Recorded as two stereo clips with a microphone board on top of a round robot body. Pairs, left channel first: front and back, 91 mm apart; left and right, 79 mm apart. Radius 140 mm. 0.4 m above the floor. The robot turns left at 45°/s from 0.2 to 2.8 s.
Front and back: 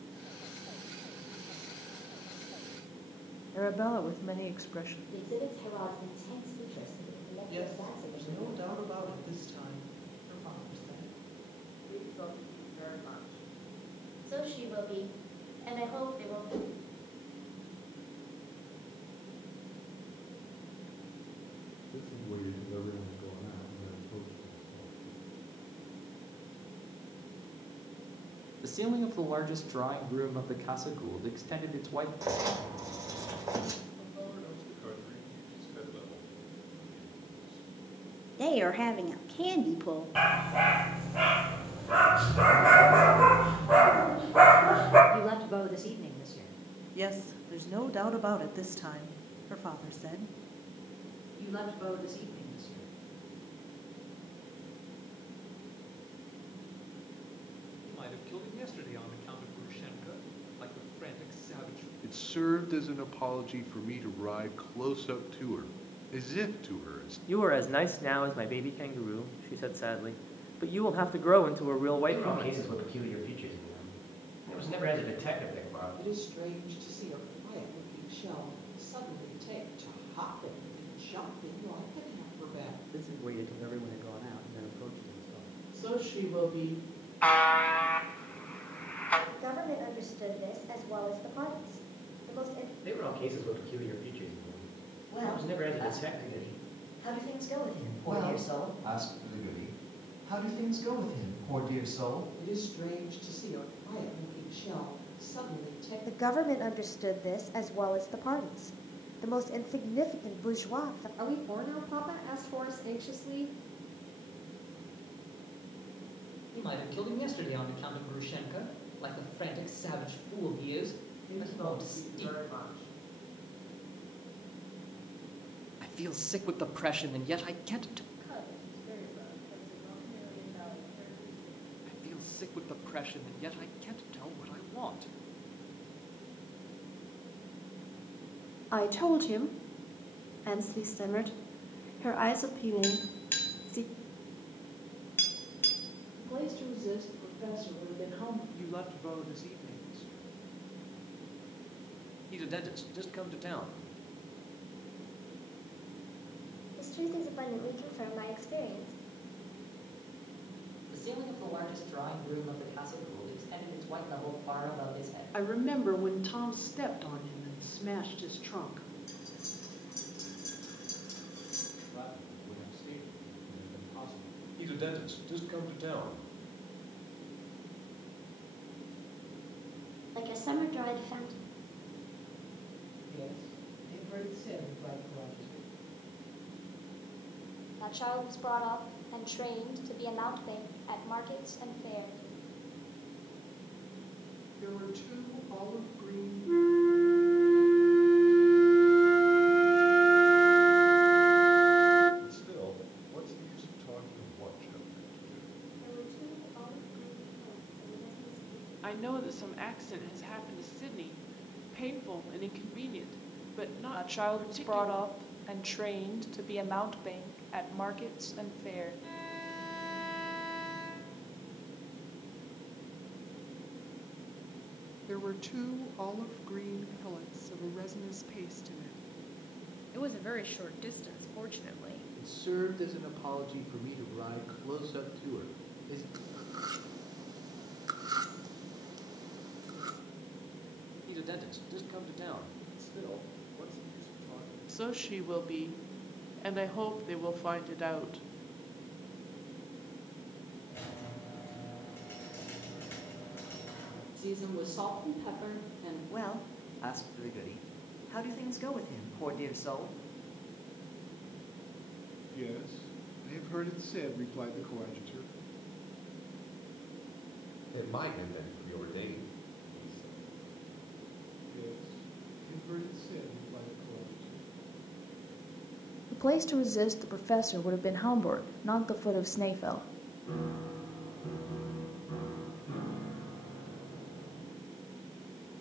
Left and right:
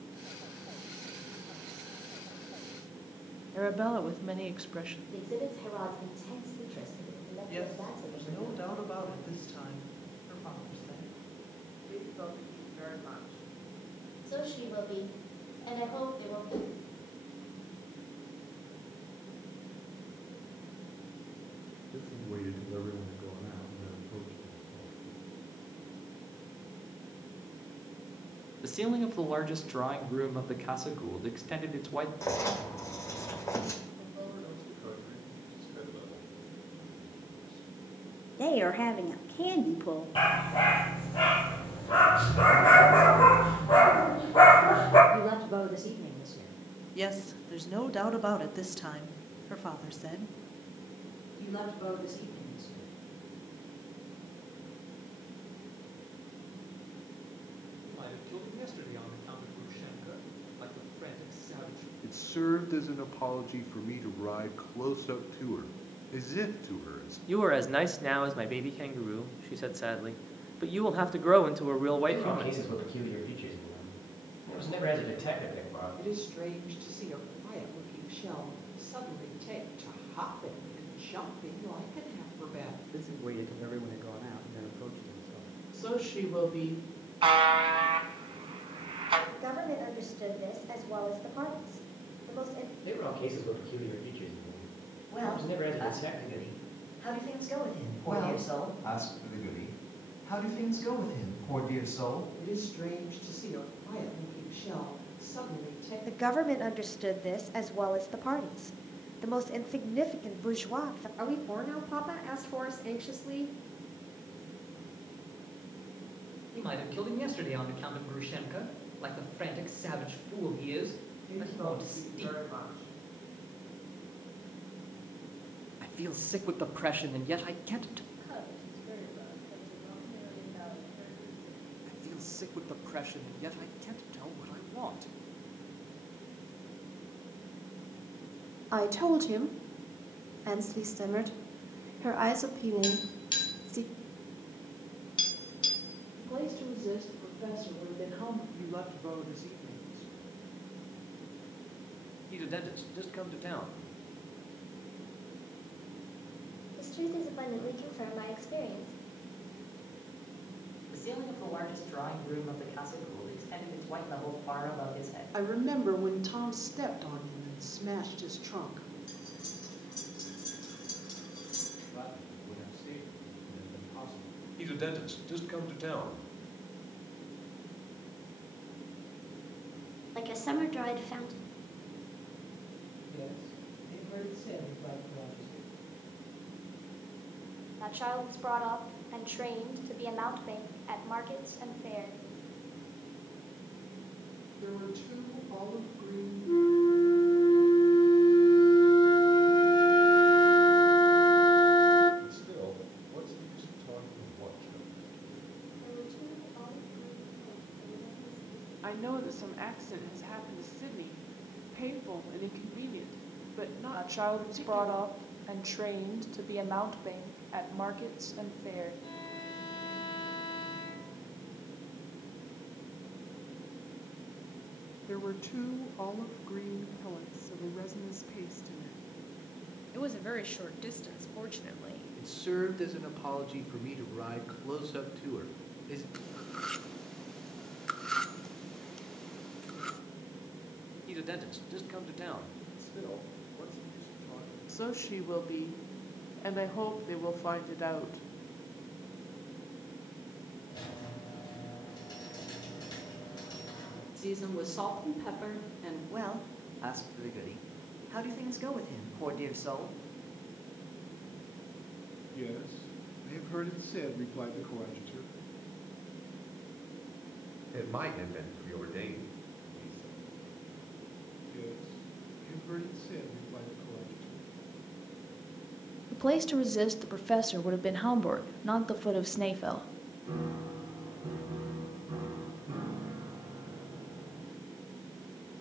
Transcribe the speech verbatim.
Arabella with many expressions. The exhibits herald intense interest in the collector's yes, there's no doubt about it this time, her father said. Please talk to you very much. So she will be, and I hope they will be. This is waiting until everyone's going out and then approaching. The ceiling of the largest drawing room of the Casa Gould extended its white. They are having a candy pull. You left Beau this evening, monsieur. Yes, there's no doubt about it this time, her father said. You left Beau this evening, monsieur. You might have killed him yesterday on account of Grushenka, like the frantic savage. It served as an apology for me to ride close up to her. As if to her. You are as nice now as my baby kangaroo, she said sadly. But you will have to grow into a real white human. Cases with peculiar features in them. I was never as a detective, Dick Bob. It is strange to see a quiet-looking shell suddenly take to hopping and jumping like an acrobat. Lizzie waited till everyone had gone out and then approached himself. So she will be. The government understood this as well as the parties. The most. They were all cases with peculiar features in them. Well, I was never as a detective. How do things go with him, poor well, dear soul? Asked the goody. How do things go with him, poor dear soul? It is strange to see a quiet-looking shell suddenly take... The government understood this as well as the parties. The most insignificant bourgeois... Are we poor now, Papa? Asked Horace anxiously. You might have killed him yesterday on account of Grushenka, like the frantic, savage fool he is. But he won't steep. Very much. I feel sick with depression, and yet I can't... Cut, which is very rough, has a one million value, thirty percent. I feel sick with depression, and yet I can't tell what I want. I told him, Ansley stammered, her eyes appealing. See... The place to resist the professor would have been home. You left Beau this evening, monsieur. He's a dentist, just come to town. His truth is abundantly confirmed by experience. The ceiling of the largest drawing room of the Casa Gould extended its white level far above his head. I remember when Tom stepped on him and smashed his trunk. Rutherford would have stayed with him if it had been possible. He's a dentist, just come to town. Like a summer-dried fountain. Yes, they've heard it said by progeny. That child was brought up and trained to be a mountebank at markets and fairs. There were two olive green... But still, what's the use of talking of what Chester to do? There were two olive green points in the business. I know that some accident has happened to Sydney. Painful and inconvenient, but not... That child was brought up and trained to be a mountebank at markets and fairs. There were two olive green pellets of a resinous paste in it. It was a very short distance, fortunately. It served as an apology for me to ride close up to her. Is... He's a dentist, just come to town. Still, what's the use of talking? So she will be, and I hope they will find it out. Season with salt and pepper and... Well, asked the goody, how do things go with him, poor dear soul? Yes, I have heard it said, replied the coadjutor. It might have been preordained, he said. Yes, I have heard it said, replied the coadjutor. The place to resist the professor would have been Hamburg, not the foot of Snaefell.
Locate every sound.
3.5 s a woman speaking: 20° right, 0.9 m
5.1 s a woman speaking: 5° right, 1.8 m
7.5 s a woman speaking: 160° left, 3 m
11.9 s a woman speaking: 20° right, 1.9 m
14.3 s a woman speaking: 110° left, 3.5 m
16.5 s a whoosh: 95° left, 4.5 m
21.9 s a man speaking: 20° right, 1.3 m
28.6 s a man speaking: 170° right, 1.5 m
32.2 s writing: 135° left, 2 m
33.9 s a man speaking: 100° right, 3.5 m
38.4 s a woman speaking: 80° left, 1.2 m
40.1 s a dog barking: 95° left, 4.5 m
45.1 s a woman speaking: 80° right, 1.2 m
47.0 s a woman speaking: 175° right, 1.2 m
51.4 s a woman speaking: 105° left, 5.5 m
57.9 s a man speaking: 80° right, 1.6 m
62.0 s a man speaking: 80° left, 1.1 m
67.3 s a man speaking: 10° right, 0.9 m
72.1 s a man speaking: 70° left, 4.5 m
76.0 s a woman speaking: 160° right, 1.7 m
82.9 s a man speaking: 135° right, 1.5 m
85.7 s a woman speaking: 165° left, 2 m
87.2 s a buzzer: 75° right, 0.9 m
89.3 s a woman speaking: 130° right, 2.5 m
92.8 s a man speaking: 75° left, 5.5 m
95.1 s a man speaking: 20° left, 4.5 m
98.0 s a man speaking: 145° left, 4 m
102.4 s a woman speaking: 35° left, 2.5 m
106.1 s a woman speaking: 5° left, 0.9 m
111.2 s a woman speaking: 165° right, 1.2 m
116.5 s a man speaking: 20° right, 2.5 m
121.3 s a woman speaking: 40° right, 4 m
125.8 s a man speaking: 110° right, 1.1 m
128.1 s a woman speaking: 125° right, 3.5 m
131.9 s a man speaking: 65° right, 1.1 m
138.7 s a woman speaking: 55° right, 1.1 m
142.8 s tapping: 70° left, 1.6 m
146.2 s a woman speaking: 125° right, 2 m
148.5 s a woman speaking: 80° right, 1.2 m
152.3 s a man speaking: 75° left, 1.5 m
156.8 s a woman speaking: 55° left, 1.9 m
160.9 s a man speaking: 145° left, 4 m
165.3 s a woman speaking: 70° right, 1.7 m
169.1 s cutlery clinking: 60° left, 4 m
171.9 s a man speaking: 40° left, 4 m
174.6 s a man speaking: 175° left, 3 m
180.2 s a woman speaking: straight behind, 1.9 m
183.1 s a man speaking: 85° left, 3.5 m
187.8 s a woman speaking: 25° right, 1.4 m
194.6 s a woman speaking: 95° right, 5 m
196.5 s a flute: 90° left, 0.9 m
202.2 s a man speaking: 80° right, 2.5 m
205.8 s a woman speaking: 65° left, 3 m
208.8 s a woman speaking: 95° right, 1.4 m
213.9 s a woman speaking: 85° right, 1.2 m
219.0 s a violin: 90° left, 2.5 m
225.1 s a woman speaking: 90° left, 1.0 m
229.9 s a woman speaking: 45° left, 0.9 m
232.2 s a man speaking: 170° right, 1.7 m
236.1 s cutlery clinking: 170° left, 0.8 m
241.1 s a man speaking: 165° right, 1.4 m
242.7 s a man speaking: 135° left, 1.9 m
244.7 s a woman speaking: 100° left, 1.1 m
250.7 s a squeak: 65° left, 2.5 m
254.2 s a woman speaking: 175° right, 1.6 m
256.1 s a man speaking: 50° right, 1.4 m
262.3 s a man speaking: 55° left, 1.5 m
267.7 s a man speaking: 25° right, 2.0 m
271.5 s a man speaking: 165° left, 3 m
276.1 s a woman speaking: 5° left, 0.8 m
280.3 s a piano: 50° right, 4 m